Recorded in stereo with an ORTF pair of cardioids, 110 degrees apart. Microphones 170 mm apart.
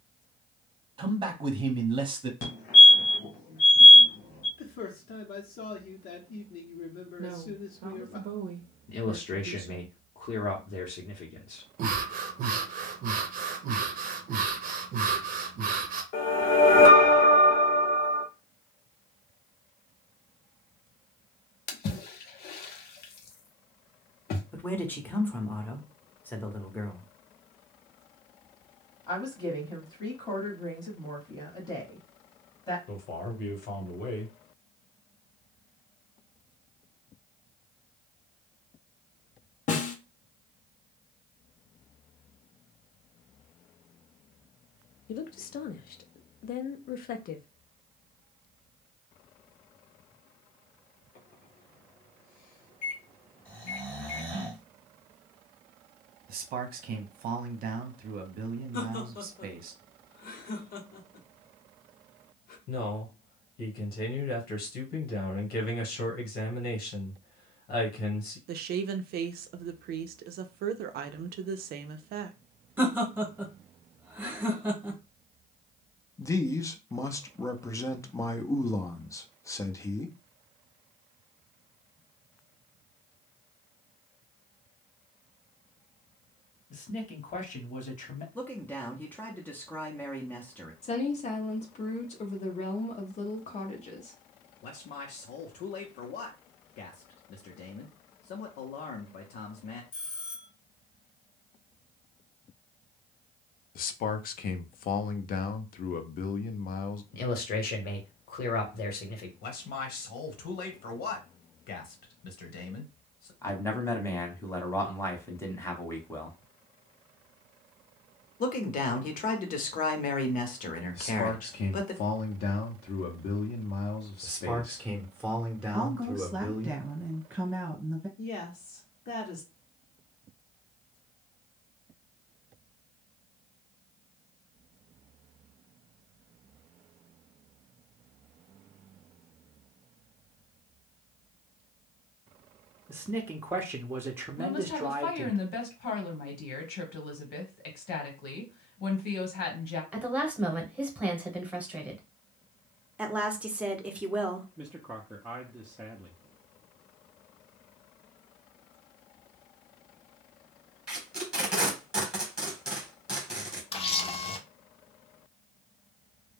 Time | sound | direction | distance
1.0 | a man speaking | 30° right | 0.9 m
2.4 | a fire alarm | 65° left | 1.2 m
4.6 | a man speaking | 65° left | 0.8 m
7.2 | a woman speaking | 70° right | 0.6 m
8.9 | a man speaking | 55° left | 0.8 m
11.8 | breathing | 55° right | 0.7 m
16.1 | a whoosh | 65° left | 0.8 m
21.7 | a splash | 65° left | 0.7 m
24.5 | a man speaking | 10° left | 0.8 m
29.1 | a woman speaking | 25° left | 1.0 m
32.9 | a man speaking | 65° left | 1.1 m
39.7 | a snare drum | 50° left | 0.6 m
45.1 | a woman speaking | 60° left | 0.5 m
51.1 | a microwave | 60° left | 1.1 m
53.5 | snoring | 10° left | 1.1 m
56.3 | a man speaking | 65° right | 0.8 m
58.7 | laughter | 60° left | 0.9 m
62.7 | a man speaking | 65° left | 1.2 m
68.5 | a woman speaking | 65° right | 0.6 m
72.8 | laughter | 10° right | 1.2 m
76.2 | a man speaking | 20° left | 0.5 m
86.7 | a man speaking | 50° left | 1.0 m
88.3 | a man speaking | 10° left | 0.6 m
90.8 | a woman speaking | 45° left | 0.7 m
94.6 | a man speaking | 70° left | 0.7 m
99.9 | a bell | 65° left | 1.2 m
103.8 | a man speaking | 60° left | 0.6 m
107.1 | a man speaking | 60° left | 1.0 m
109.4 | a man speaking | 70° left | 1.2 m
113.4 | a man speaking | 15° left | 1.0 m
118.4 | a man speaking | 55° left | 0.9 m
120.9 | a man speaking | 65° left | 0.7 m
124.2 | a man speaking | 5° right | 0.9 m
125.7 | a woman speaking | 10° right | 1.2 m
128.2 | a woman speaking | 55° left | 0.8 m
142.9 | a man speaking | 15° right | 0.7 m
144.4 | a woman speaking | 70° left | 1.2 m
149.9 | a woman speaking | 10° right | 1.1 m
153.0 | a woman speaking | 5° right | 0.8 m
154.6 | a man speaking | 5° right | 0.6 m
160.9 | tape being pulled | 5° right | 1.2 m
163.7 | a camera shutter | 35° left | 0.6 m